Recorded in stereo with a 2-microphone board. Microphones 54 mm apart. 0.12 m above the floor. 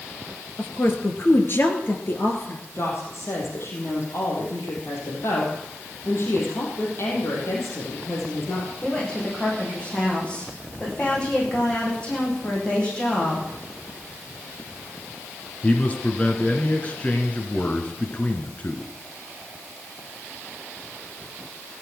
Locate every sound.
0.6 s a woman speaking: 45° left (ahead or behind), 1.8 m
2.8 s a woman speaking: 55° left (ahead or behind), 4 m
8.8 s a woman speaking: 20° left (ahead or behind), 7 m
15.6 s a man speaking: 25° left (ahead or behind), 1.4 m